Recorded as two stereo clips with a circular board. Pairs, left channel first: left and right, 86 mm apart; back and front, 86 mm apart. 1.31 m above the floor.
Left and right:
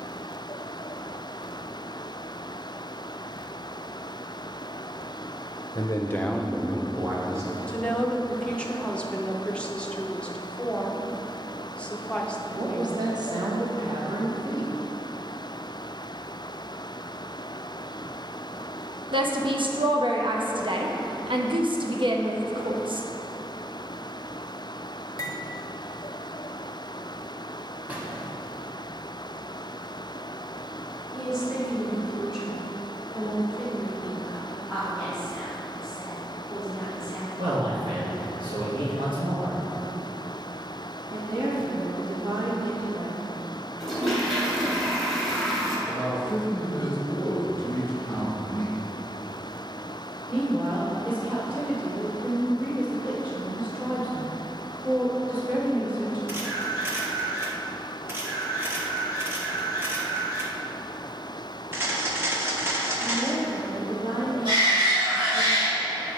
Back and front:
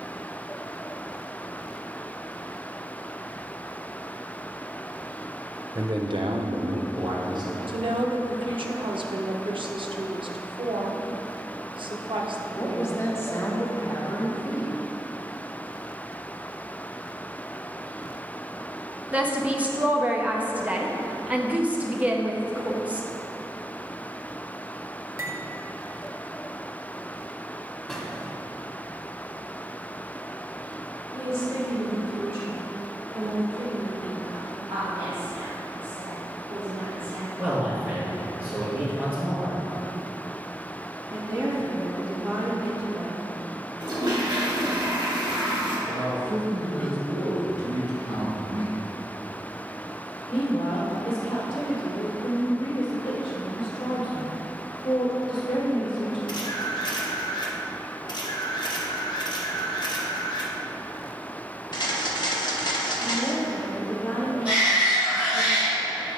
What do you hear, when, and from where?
5.8 s a man speaking: 50° left, 0.6 m; by 7.6 s 40° right, 1.2 m
7.7 s a woman speaking: 15° left, 0.8 m
12.5 s a woman speaking: 120° right, 1.0 m
19.1 s a woman speaking: 75° right, 0.7 m
25.2 s cutlery clinking: 45° left, 0.7 m
27.9 s a squeak: 100° right, 1.2 m
31.1 s a woman speaking: 5° right, 2 m
34.7 s a woman speaking: 5° left, 1.3 m
37.4 s a man speaking: 70° right, 1.9 m
41.1 s a woman speaking: 50° right, 1.9 m
43.8 s a toilet flushing: straight ahead, 1.9 m
45.9 s a man speaking: 25° left, 1.8 m
50.3 s a woman speaking: 155° right, 1.3 m
56.3 s a camera shutter: 150° right, 1.1 m
63.0 s a woman speaking: 120° right, 1.9 m
64.5 s a shout: 75° right, 1.8 m